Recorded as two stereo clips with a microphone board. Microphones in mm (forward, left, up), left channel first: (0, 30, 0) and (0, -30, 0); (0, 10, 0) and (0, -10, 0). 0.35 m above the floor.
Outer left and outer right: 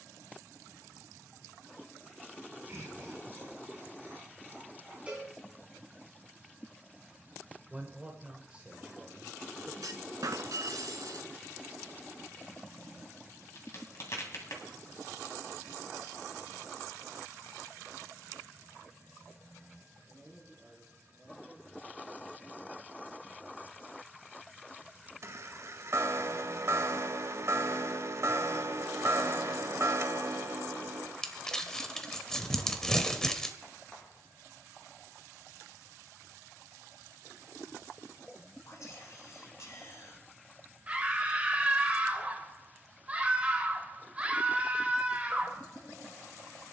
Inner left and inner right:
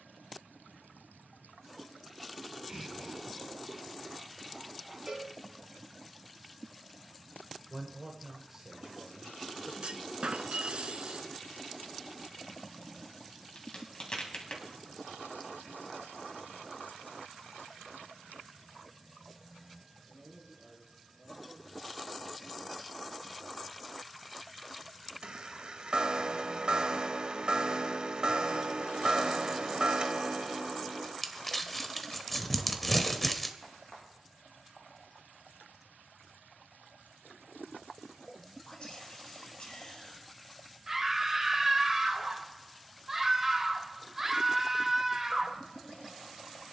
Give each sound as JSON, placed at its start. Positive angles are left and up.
{"t": 2.7, "sound": "laughter", "side_deg": -35, "distance_m": 3.5}
{"t": 5.1, "sound": "a cowbell", "side_deg": -20, "distance_m": 3.5}
{"t": 7.7, "sound": "a man speaking", "side_deg": -20, "distance_m": 1.2}
{"t": 9.8, "sound": "a clunk", "side_deg": -80, "distance_m": 0.7}
{"t": 13.6, "sound": "a crack", "side_deg": 55, "distance_m": 2.5}
{"t": 20.1, "sound": "a man speaking", "side_deg": -15, "distance_m": 8.0}
{"t": 25.2, "sound": "a chime", "side_deg": -55, "distance_m": 0.6}
{"t": 31.2, "sound": "crumpling", "side_deg": 10, "distance_m": 0.8}
{"t": 33.6, "sound": "a crack", "side_deg": 5, "distance_m": 8.5}
{"t": 38.7, "sound": "whispering", "side_deg": 60, "distance_m": 3.0}
{"t": 40.9, "sound": "a scream", "side_deg": -25, "distance_m": 1.5}